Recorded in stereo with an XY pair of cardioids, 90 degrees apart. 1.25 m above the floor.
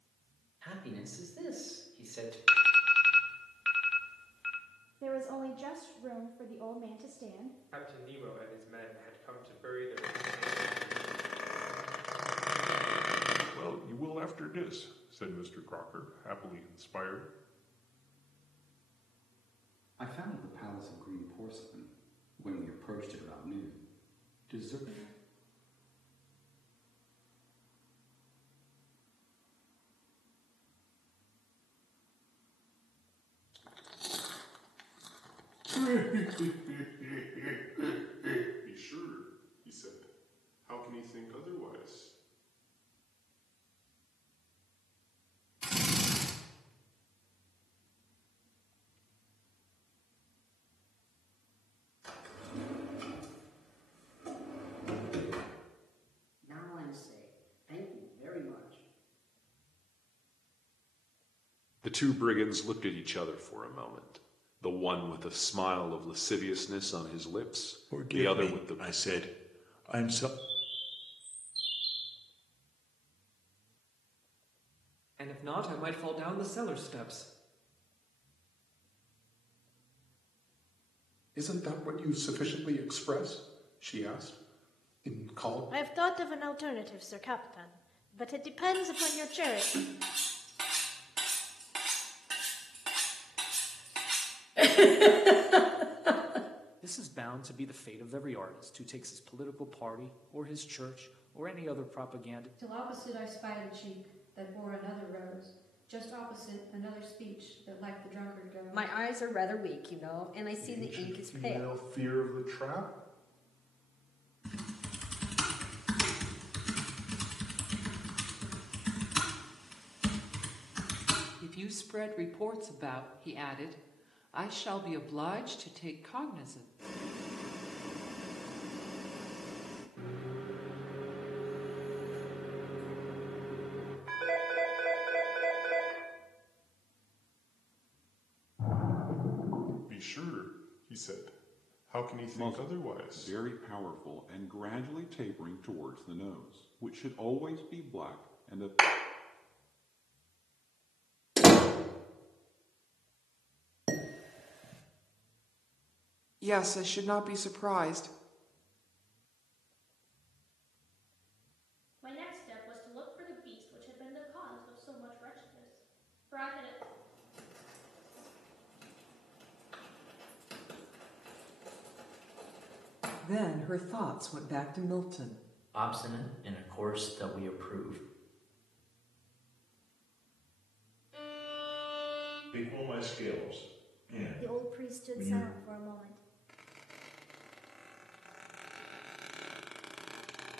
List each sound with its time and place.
0.6 s a man speaking: 50° right, 1.7 m
2.5 s an alarm: 15° left, 0.6 m
5.0 s a woman speaking: 65° right, 0.7 m
7.7 s a man speaking: 60° right, 1.8 m
10.0 s a squeak: 40° left, 0.6 m
13.5 s a man speaking: 25° left, 0.8 m
20.0 s a man speaking: 50° right, 1.9 m
24.9 s a snare drum: 55° right, 2 m
33.5 s chewing: 5° right, 0.8 m
35.8 s laughter: 35° right, 1.2 m
38.6 s a man speaking: 70° right, 2.5 m
45.6 s a drill: 45° right, 1.5 m
52.0 s a drawer: 60° right, 2.5 m
56.4 s a man speaking: 70° right, 2.5 m
61.8 s a man speaking: 10° left, 0.6 m
67.9 s a man speaking: 5° left, 0.6 m
70.4 s a bird: 65° right, 2 m
75.2 s a man speaking: 50° right, 1.1 m
81.4 s a man speaking: straight ahead, 1.2 m
85.7 s a woman speaking: 35° left, 0.5 m
88.7 s cutlery clinking: 60° right, 1.5 m
94.6 s a giggle: 15° left, 1.0 m
96.8 s a man speaking: straight ahead, 0.6 m
102.6 s a woman speaking: 70° right, 2.5 m
108.7 s a woman speaking: 60° left, 0.6 m
110.6 s a man speaking: 45° right, 1.6 m
114.5 s typing on a keyboard: 5° left, 1.7 m
121.4 s a woman speaking: straight ahead, 0.7 m
126.8 s boiling: 20° left, 0.8 m
130.0 s a microwave: 60° right, 1.2 m
134.1 s a phone ringing: 65° right, 2 m
138.6 s a splash: 65° left, 0.6 m
139.9 s a man speaking: 50° left, 0.6 m
142.3 s a man speaking: 5° left, 0.5 m
148.8 s a clap: 45° right, 1.5 m
151.4 s a door slam: 20° right, 1.3 m
153.9 s dishes clattering: 60° right, 0.7 m
156.4 s a woman speaking: 5° right, 0.5 m
162.0 s a woman speaking: 65° right, 2.5 m
166.8 s writing: 70° right, 2 m
173.2 s a woman speaking: 15° right, 0.7 m
175.7 s a man speaking: 25° right, 1.5 m
181.1 s a violin: 15° left, 0.9 m
182.5 s a man speaking: 65° right, 2.5 m
184.4 s a woman speaking: 65° right, 0.9 m
186.5 s a squeak: 10° right, 0.7 m